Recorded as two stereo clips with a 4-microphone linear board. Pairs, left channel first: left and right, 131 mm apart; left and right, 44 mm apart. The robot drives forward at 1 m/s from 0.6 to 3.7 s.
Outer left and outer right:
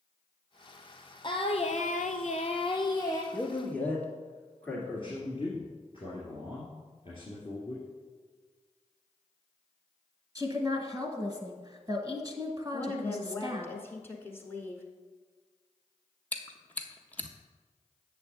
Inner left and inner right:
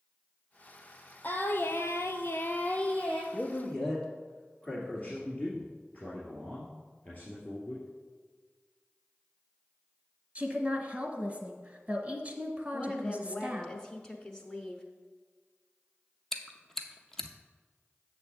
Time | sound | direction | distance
1.2 | singing | 40° left (ahead or behind) | 1.0 m
3.3 | a man speaking | 10° left (ahead or behind) | 1.7 m
4.9 | a man speaking | 40° left (ahead or behind) | 3 m
10.3 | a woman speaking | 25° right (ahead or behind) | 1.2 m
12.7 | a woman speaking | 15° left (ahead or behind) | 1.1 m
16.3 | chewing | 10° left (ahead or behind) | 0.7 m